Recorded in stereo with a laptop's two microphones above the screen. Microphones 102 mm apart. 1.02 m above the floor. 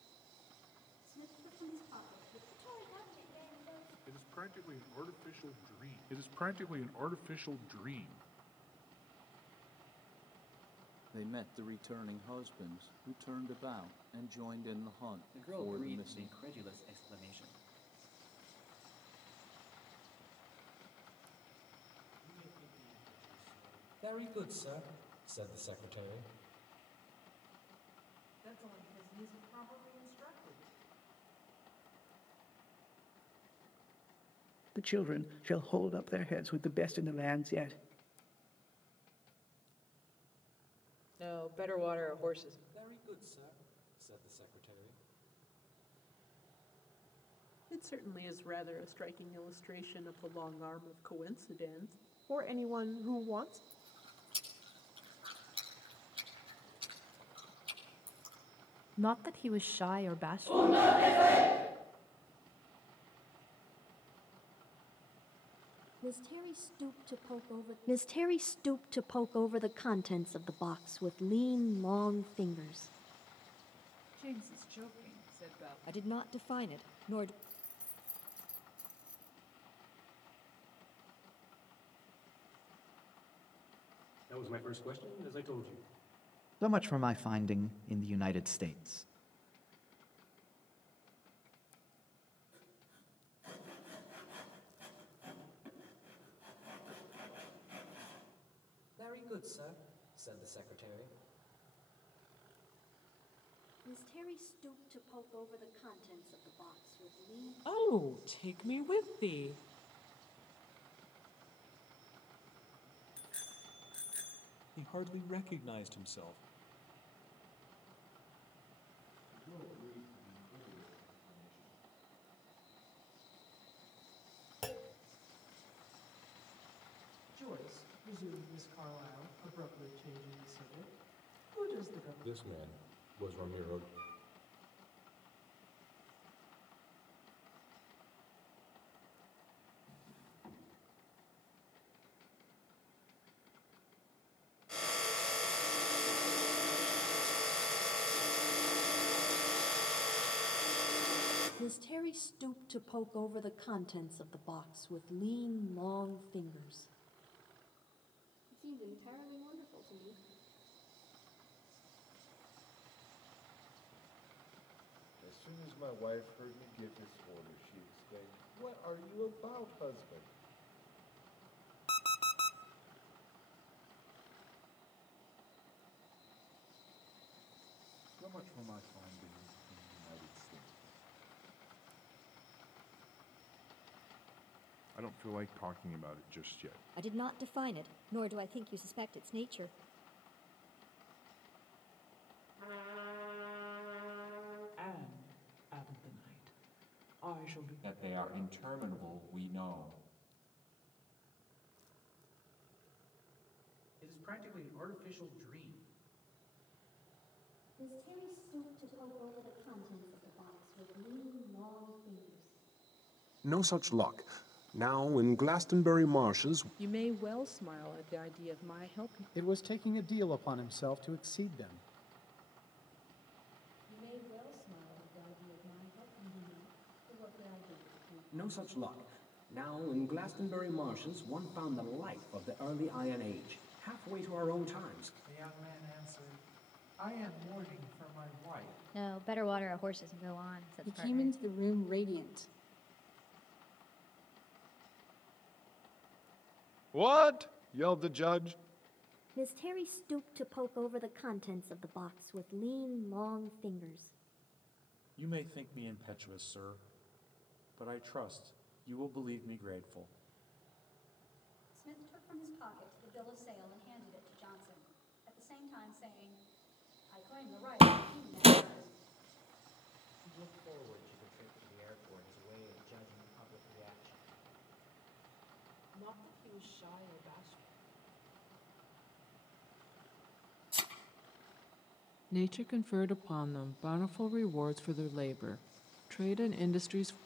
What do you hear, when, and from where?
1.1 s a woman speaking: 65° right (ahead or behind), 9.5 m
2.5 s a woman speaking: 25° left (ahead or behind), 4.5 m
4.1 s a man speaking: 15° left (ahead or behind), 2.5 m
6.1 s a man speaking: 15° right (ahead or behind), 1.2 m
11.1 s a man speaking: 40° right (ahead or behind), 1.0 m
15.3 s a man speaking: 20° right (ahead or behind), 1.7 m
22.2 s a man speaking: 80° right, 10 m
24.0 s a man speaking: 75° right (ahead or behind), 4.5 m
28.4 s a woman speaking: 20° right (ahead or behind), 4 m
34.8 s a man speaking: 15° left (ahead or behind), 0.5 m
41.2 s a woman speaking: 10° right (ahead or behind), 3 m
42.7 s a man speaking: 75° right (ahead or behind), 3.5 m
47.7 s a woman speaking: 25° left (ahead or behind), 1.6 m
52.3 s a woman speaking: 30° right (ahead or behind), 0.7 m
53.7 s chewing: 60° right (ahead or behind), 7.5 m
59.0 s a woman speaking: 20° right (ahead or behind), 0.5 m
60.5 s a shout: 20° right (ahead or behind), 2.5 m
66.0 s a woman speaking: 50° right (ahead or behind), 1.5 m
67.9 s a woman speaking: 10° left (ahead or behind), 0.5 m
74.2 s a woman speaking: 15° right (ahead or behind), 1.9 m
75.9 s a woman speaking: 75° left (ahead or behind), 0.6 m
77.4 s keys jangling: 10° right (ahead or behind), 1.0 m
84.3 s a man speaking: 30° left (ahead or behind), 3.5 m
86.6 s a man speaking: 10° right (ahead or behind), 0.8 m
92.5 s sawing: 15° right (ahead or behind), 7 m
99.0 s a man speaking: 40° right (ahead or behind), 4.5 m
103.8 s a woman speaking: 10° left (ahead or behind), 2.5 m
107.7 s a woman speaking: 65° left (ahead or behind), 0.8 m
113.2 s a bicycle bell: 10° left (ahead or behind), 5.5 m
114.8 s a man speaking: 75° left (ahead or behind), 1.0 m
119.3 s a man speaking: centre (ahead or behind), 7.5 m
124.6 s a clunk: centre (ahead or behind), 0.8 m
127.4 s a woman speaking: 40° right (ahead or behind), 7 m
132.2 s a man speaking: 75° right (ahead or behind), 2.5 m
133.9 s a flute: 70° right (ahead or behind), 1.7 m
139.9 s a drawer: 10° left (ahead or behind), 4 m
144.7 s a drill: 5° left (ahead or behind), 4 m
151.6 s a woman speaking: 50° left (ahead or behind), 1.3 m
158.5 s a woman speaking: 65° right (ahead or behind), 3 m
165.2 s a man speaking: 70° left (ahead or behind), 1.9 m
171.9 s an alarm clock: 70° left (ahead or behind), 1.3 m
178.2 s a man speaking: 35° right (ahead or behind), 2.5 m
184.9 s a man speaking: 20° right (ahead or behind), 0.8 m
187.0 s a woman speaking: 60° right (ahead or behind), 0.6 m
192.6 s a trumpet: 45° right (ahead or behind), 6 m
194.8 s a woman speaking: 10° right (ahead or behind), 3.5 m
197.8 s a man speaking: 85° right, 4.5 m
204.0 s a man speaking: 10° right (ahead or behind), 4.5 m
207.8 s a woman speaking: 45° right (ahead or behind), 7 m
213.4 s a man speaking: 35° right (ahead or behind), 0.5 m
216.8 s a woman speaking: 5° right (ahead or behind), 1.1 m
219.3 s a man speaking: 50° left (ahead or behind), 0.7 m
223.9 s a woman speaking: 35° right (ahead or behind), 6 m
228.3 s a man speaking: 25° right (ahead or behind), 1.6 m
235.3 s a woman speaking: 20° right (ahead or behind), 5.5 m
238.9 s a woman speaking: 10° left (ahead or behind), 0.6 m
240.8 s a woman speaking: 45° left (ahead or behind), 1.6 m
246.9 s a man speaking: 10° right (ahead or behind), 0.6 m
249.4 s a woman speaking: 15° right (ahead or behind), 0.7 m
255.2 s a man speaking: 50° right (ahead or behind), 1.3 m
261.8 s a woman speaking: 5° left (ahead or behind), 5.5 m
267.8 s a door slam: 80° right, 0.6 m
270.2 s a man speaking: 30° right (ahead or behind), 4 m
275.9 s a woman speaking: 85° right, 3.5 m
280.7 s a thud: 65° right (ahead or behind), 2.5 m
282.3 s a woman speaking: centre (ahead or behind), 0.6 m